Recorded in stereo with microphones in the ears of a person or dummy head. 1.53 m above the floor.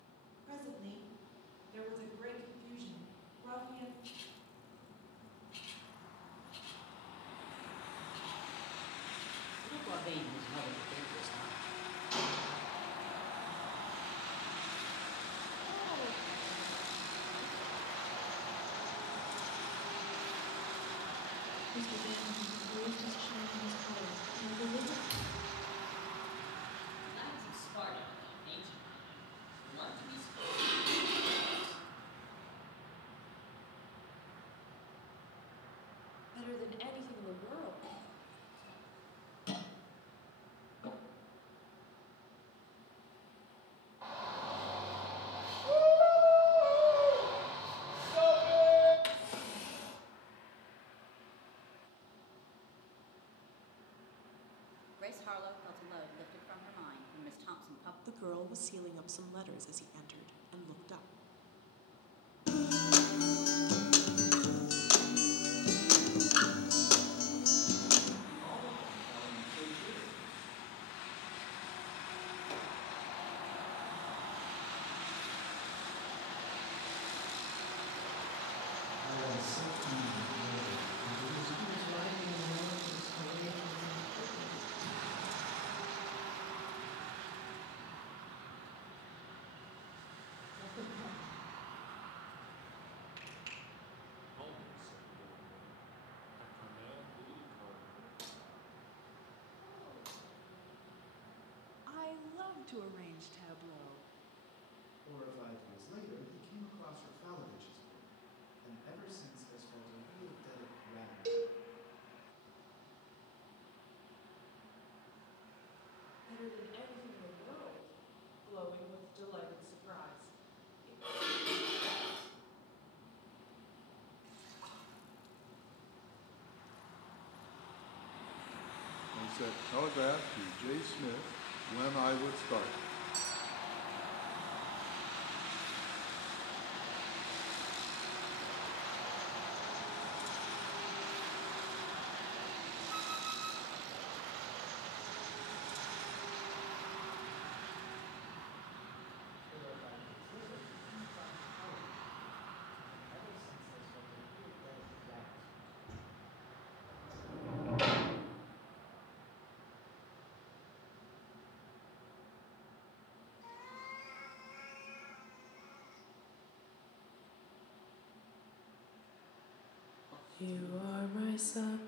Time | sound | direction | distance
0.5 | a woman speaking | 35° right (ahead or behind) | 4 m
4.0 | a camera shutter | 75° left (ahead or behind) | 6 m
9.6 | a man speaking | 35° left (ahead or behind) | 2 m
12.1 | a gunshot | 15° left (ahead or behind) | 4 m
15.7 | a woman speaking | 70° left (ahead or behind) | 0.8 m
21.7 | a woman speaking | 50° left (ahead or behind) | 2.5 m
25.1 | a thud | 5° right (ahead or behind) | 1.9 m
27.1 | a man speaking | 65° left (ahead or behind) | 5.5 m
30.4 | dishes clattering | 35° right (ahead or behind) | 5 m
36.4 | a woman speaking | 55° left (ahead or behind) | 1.4 m
37.8 | a clink | 50° left (ahead or behind) | 5.5 m
44.0 | a shout | 10° right (ahead or behind) | 2.5 m
49.0 | a drawer | 50° left (ahead or behind) | 1.0 m
55.0 | a woman speaking | 40° right (ahead or behind) | 1.0 m
58.0 | a woman speaking | 70° right (ahead or behind) | 0.8 m
62.5 | a guitar | 75° left (ahead or behind) | 0.8 m
68.3 | a man speaking | 30° left (ahead or behind) | 3 m
72.5 | a clap | 45° left (ahead or behind) | 3.5 m
79.0 | a man speaking | 75° right (ahead or behind) | 5 m
81.6 | a woman speaking | 85° left | 3 m
84.8 | an explosion | 50° right (ahead or behind) | 0.6 m
90.6 | a crack | 25° right (ahead or behind) | 4.5 m
94.3 | a man speaking | 25° right (ahead or behind) | 1.5 m
98.2 | a drawer | 35° right (ahead or behind) | 1.8 m
99.6 | a woman speaking | 65° left (ahead or behind) | 4.5 m
101.9 | a woman speaking | 40° right (ahead or behind) | 0.7 m
105.0 | a man speaking | 85° left | 2.5 m
111.2 | a cowbell | 45° right (ahead or behind) | 3.5 m
116.3 | a woman speaking | 45° left (ahead or behind) | 4 m
121.0 | dishes clattering | 15° left (ahead or behind) | 3.5 m
124.2 | a splash | 80° right | 1.9 m
129.2 | a man speaking | 35° left (ahead or behind) | 0.6 m
133.1 | a bell | 55° right (ahead or behind) | 0.6 m
142.9 | an alarm clock | 15° right (ahead or behind) | 1.1 m
149.5 | a man speaking | 20° right (ahead or behind) | 2.5 m
154.8 | a whoosh | 55° right (ahead or behind) | 3 m
156.8 | a sliding door | 5° left (ahead or behind) | 4 m
163.4 | a cat meowing | 65° left (ahead or behind) | 3.5 m
170.1 | singing | 20° left (ahead or behind) | 0.5 m